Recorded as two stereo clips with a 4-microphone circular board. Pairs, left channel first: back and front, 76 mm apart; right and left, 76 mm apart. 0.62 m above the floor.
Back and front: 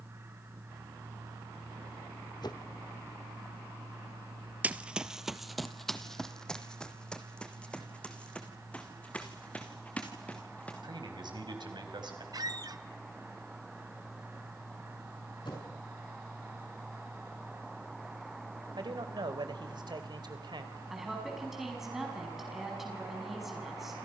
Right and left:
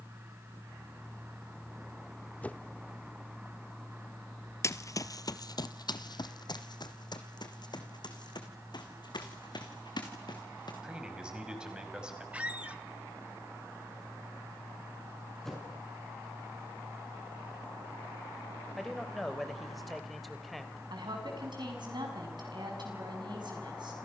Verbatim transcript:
Training is needed to make us I do not know whether he has taken into account. I hope it contains nothing to add to your uneasiness.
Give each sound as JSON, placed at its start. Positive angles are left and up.
{"t": 2.4, "sound": "a whoosh", "azimuth_deg": -160, "distance_m": 0.7}
{"t": 4.6, "sound": "running footsteps", "azimuth_deg": -60, "distance_m": 0.7}
{"t": 10.8, "sound": "a man speaking", "azimuth_deg": 15, "distance_m": 4.5}
{"t": 12.3, "sound": "a squeak", "azimuth_deg": 20, "distance_m": 0.9}
{"t": 15.4, "sound": "a whoosh", "azimuth_deg": -175, "distance_m": 8.0}
{"t": 18.8, "sound": "a man speaking", "azimuth_deg": 0, "distance_m": 3.0}
{"t": 20.9, "sound": "a woman speaking", "azimuth_deg": 85, "distance_m": 6.0}